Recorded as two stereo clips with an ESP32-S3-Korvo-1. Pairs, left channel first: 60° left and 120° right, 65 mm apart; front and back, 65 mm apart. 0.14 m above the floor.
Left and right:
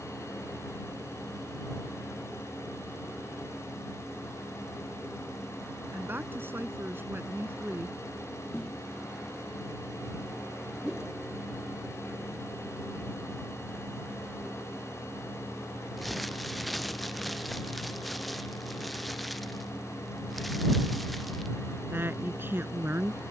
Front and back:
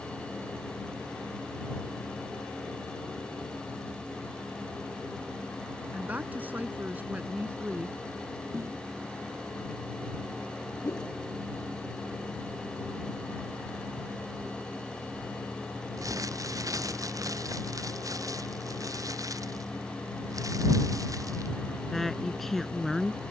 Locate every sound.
5.9 s a woman speaking: 135° right
8.5 s a snare drum: 135° left
10.8 s a whoosh: 40° right
16.0 s crumpling: 150° left
21.9 s a woman speaking: 85° right